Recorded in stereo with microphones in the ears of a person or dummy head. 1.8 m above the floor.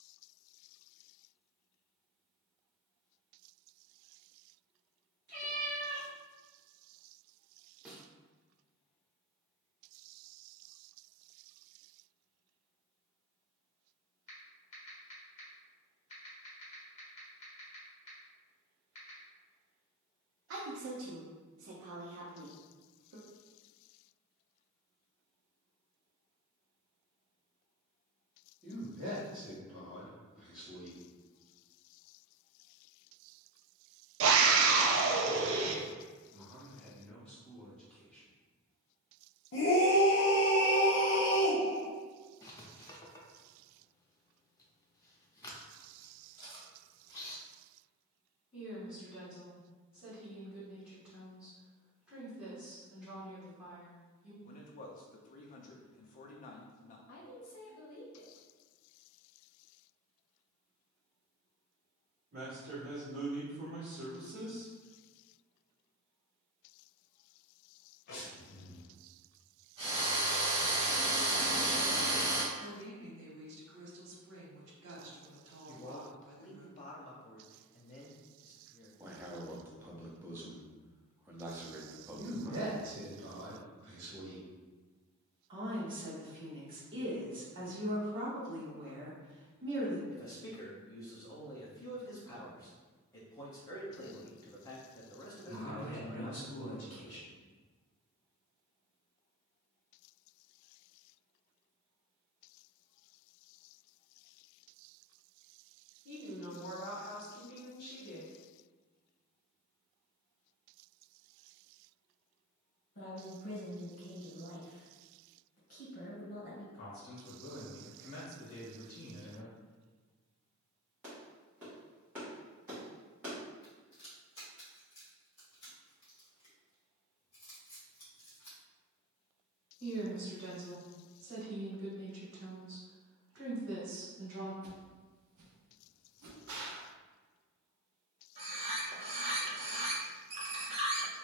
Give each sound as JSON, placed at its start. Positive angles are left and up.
{"t": 5.3, "sound": "a cat meowing", "side_deg": -25, "distance_m": 1.3}
{"t": 7.8, "sound": "a snare drum", "side_deg": 0, "distance_m": 0.7}
{"t": 14.3, "sound": "typing on a keyboard", "side_deg": 40, "distance_m": 1.3}
{"t": 20.5, "sound": "a woman speaking", "side_deg": -75, "distance_m": 0.7}
{"t": 28.6, "sound": "a man speaking", "side_deg": -5, "distance_m": 1.7}
{"t": 34.2, "sound": "a scream", "side_deg": -75, "distance_m": 0.7}
{"t": 36.3, "sound": "a man speaking", "side_deg": 5, "distance_m": 1.3}
{"t": 39.5, "sound": "a scream", "side_deg": 65, "distance_m": 1.1}
{"t": 42.4, "sound": "writing", "side_deg": 20, "distance_m": 0.6}
{"t": 46.4, "sound": "cutlery clinking", "side_deg": 15, "distance_m": 1.4}
{"t": 48.5, "sound": "a woman speaking", "side_deg": -10, "distance_m": 1.8}
{"t": 54.5, "sound": "a man speaking", "side_deg": 45, "distance_m": 0.6}
{"t": 57.1, "sound": "a woman speaking", "side_deg": 55, "distance_m": 1.0}
{"t": 62.3, "sound": "a man speaking", "side_deg": -50, "distance_m": 1.3}
{"t": 68.1, "sound": "breathing", "side_deg": 65, "distance_m": 0.9}
{"t": 69.8, "sound": "a drill", "side_deg": -35, "distance_m": 1.6}
{"t": 72.5, "sound": "a woman speaking", "side_deg": -85, "distance_m": 1.4}
{"t": 75.7, "sound": "a man speaking", "side_deg": 40, "distance_m": 0.7}
{"t": 79.0, "sound": "a man speaking", "side_deg": -10, "distance_m": 0.6}
{"t": 82.2, "sound": "a man speaking", "side_deg": -85, "distance_m": 1.5}
{"t": 85.5, "sound": "a woman speaking", "side_deg": -35, "distance_m": 1.0}
{"t": 90.1, "sound": "a man speaking", "side_deg": 15, "distance_m": 0.8}
{"t": 95.5, "sound": "a man speaking", "side_deg": 35, "distance_m": 1.7}
{"t": 106.0, "sound": "a woman speaking", "side_deg": 45, "distance_m": 1.6}
{"t": 113.0, "sound": "a woman speaking", "side_deg": 45, "distance_m": 2.0}
{"t": 116.7, "sound": "a man speaking", "side_deg": 35, "distance_m": 1.8}
{"t": 121.0, "sound": "a clap", "side_deg": -10, "distance_m": 1.5}
{"t": 123.6, "sound": "a crack", "side_deg": 35, "distance_m": 1.8}
{"t": 129.8, "sound": "a woman speaking", "side_deg": -80, "distance_m": 1.6}
{"t": 134.6, "sound": "a whoosh", "side_deg": -55, "distance_m": 0.7}
{"t": 136.5, "sound": "a gunshot", "side_deg": -80, "distance_m": 0.8}
{"t": 138.4, "sound": "a bird", "side_deg": -35, "distance_m": 0.6}